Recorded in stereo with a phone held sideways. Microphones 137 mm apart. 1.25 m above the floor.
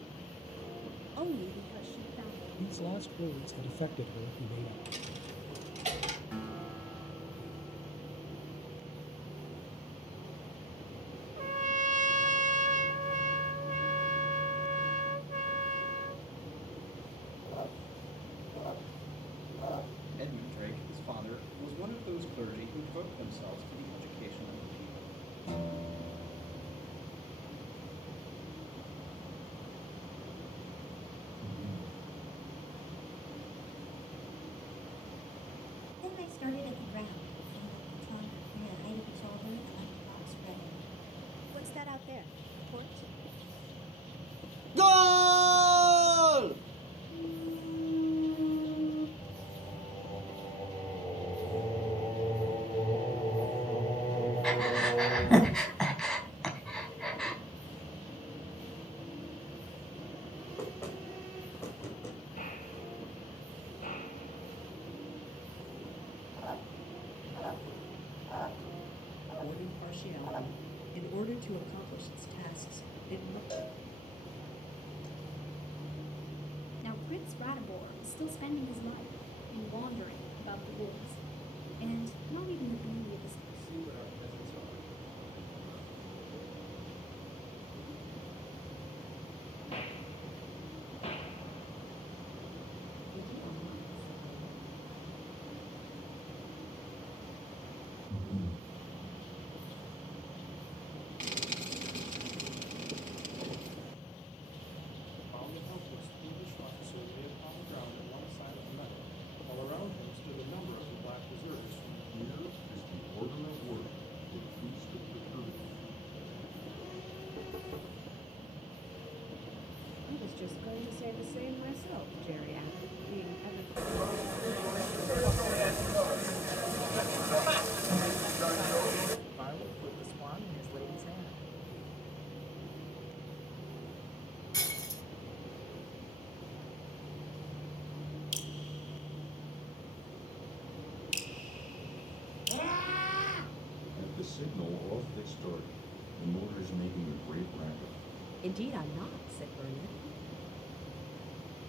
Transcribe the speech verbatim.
Only because she found it. These last words had affected her, he made up. Edmund Drake, his father, was one of those clergy who devote themselves to the education of the people. Then they started at the ground, and the trunk near the height of his shoulder and let the rock spread out. What's that out there? A porch? Goal! Avoiding partiality, in order to accomplish its tasks, it must. Now Prince Ratibor was still spending his life in wandering about the woods, and not even the beauty of his just going to say the same myself, Jerry Allen, being ever. Violet put the swan in his lady's hand. At the signal, off they started. The motor is making a great racket. Indeed, I'm not, said Bernard.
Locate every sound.
1.2 s a woman speaking: 55° right (ahead or behind), 0.6 m; by 2.5 s 40° right (ahead or behind), 1.9 m
2.6 s a man speaking: 50° left (ahead or behind), 0.6 m
4.8 s a dropped coin: 55° right (ahead or behind), 1.4 m
6.3 s a guitar: 10° right (ahead or behind), 1.8 m
11.4 s a trumpet: 70° right (ahead or behind), 0.5 m
17.4 s a squeak: 50° left (ahead or behind), 2.5 m
20.2 s a man speaking: 80° right, 3 m
25.5 s a guitar: 45° left (ahead or behind), 8.5 m
31.4 s breathing: 85° right, 1.3 m
36.0 s a woman speaking: 70° left (ahead or behind), 3 m
41.5 s a woman speaking: 55° right (ahead or behind), 0.7 m
44.8 s a shout: 55° right (ahead or behind), 0.8 m
47.1 s a clunk: 65° left (ahead or behind), 0.5 m
49.2 s singing: 25° left (ahead or behind), 8.5 m
54.4 s breathing: 5° left (ahead or behind), 4 m
60.6 s knocking: 20° left (ahead or behind), 6 m
62.4 s a gunshot: 85° left, 7.5 m
66.4 s a squeak: 5° left (ahead or behind), 6 m
69.4 s a man speaking: 85° left, 1.9 m
73.5 s a cowbell: 35° left (ahead or behind), 5 m
76.8 s a woman speaking: 60° left (ahead or behind), 1.7 m
83.5 s a man speaking: 30° right (ahead or behind), 4.5 m
89.7 s a gunshot: 50° left (ahead or behind), 1.1 m
93.1 s a woman speaking: 40° left (ahead or behind), 6.5 m
98.1 s breathing: 40° left (ahead or behind), 1.9 m
101.2 s frying: 75° right (ahead or behind), 2.5 m
105.3 s a man speaking: 65° left (ahead or behind), 3 m
112.1 s a man speaking: 25° left (ahead or behind), 8 m
117.4 s knocking: 75° right (ahead or behind), 1.7 m
120.1 s a woman speaking: 65° right (ahead or behind), 0.9 m
123.8 s frying: 20° right (ahead or behind), 1.2 m
129.3 s a man speaking: 15° right (ahead or behind), 1.6 m
134.5 s breaking glass: 25° left (ahead or behind), 1.1 m
138.3 s dripping: 80° left, 2.5 m
142.5 s a scream: 85° left, 6 m
144.0 s a man speaking: 25° left (ahead or behind), 9 m
148.4 s a woman speaking: 5° right (ahead or behind), 0.8 m